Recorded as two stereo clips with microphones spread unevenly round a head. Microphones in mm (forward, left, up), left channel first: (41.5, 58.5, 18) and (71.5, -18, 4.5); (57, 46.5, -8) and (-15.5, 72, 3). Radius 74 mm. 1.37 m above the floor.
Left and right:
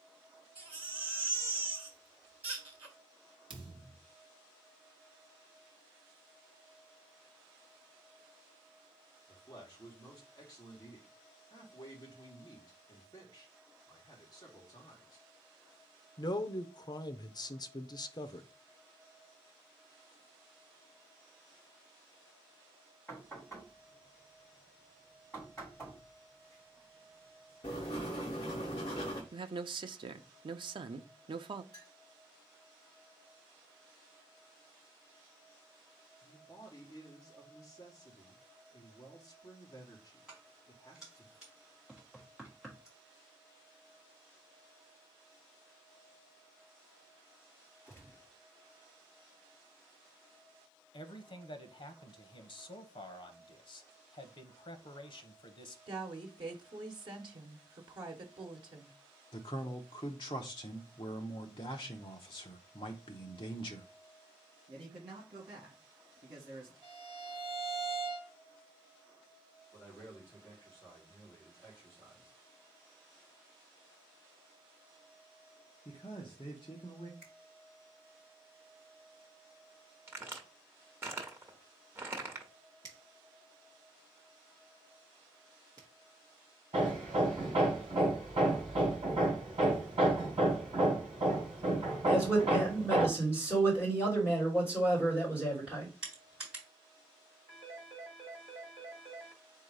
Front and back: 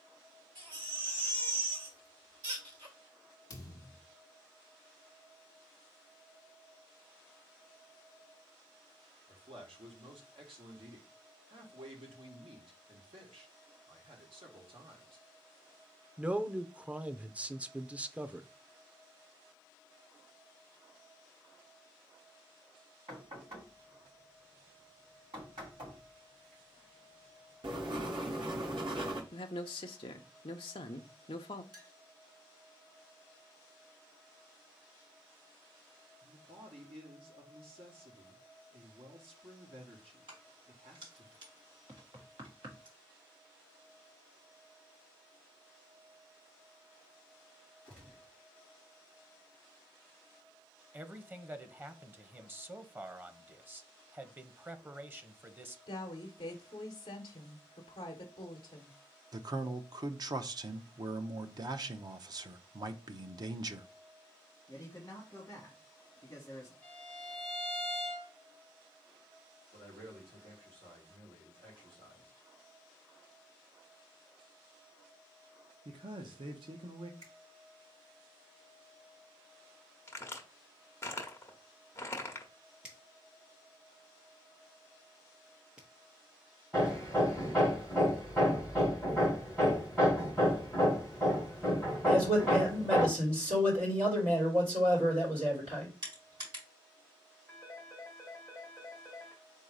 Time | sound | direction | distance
0.6 | a baby crying | 150° right | 3 m
3.5 | a thud | 75° right | 1.0 m
9.3 | a man speaking | 175° left | 1.3 m
16.2 | a man speaking | 85° left | 0.5 m
23.1 | knocking | 165° right | 2.5 m
27.6 | writing | 145° left | 1.1 m
29.3 | a man speaking | 45° right | 0.6 m
31.7 | a clink | 165° left | 1.3 m
36.2 | a man speaking | 175° left | 1.3 m
40.3 | keys jangling | 160° right | 1.3 m
41.9 | knocking | 165° right | 1.0 m
47.9 | a gunshot | 160° right | 3 m
50.9 | a man speaking | 95° left | 0.7 m
55.9 | a woman speaking | 50° right | 0.9 m
59.3 | a man speaking | 140° left | 0.6 m
64.7 | a man speaking | 95° right | 1.5 m
66.8 | a violin | 150° right | 1.8 m
69.7 | a man speaking | 175° right | 1.6 m
75.8 | a man speaking | 160° left | 0.9 m
77.2 | a finger snap | 165° right | 3 m
80.1 | a crack | 30° right | 0.9 m
82.8 | a finger snap | 130° right | 0.7 m
86.7 | hammering | 125° right | 2 m
92.1 | a man speaking | 150° right | 3 m
96.0 | crushing | 155° right | 3 m
97.5 | a phone ringing | 110° right | 1.7 m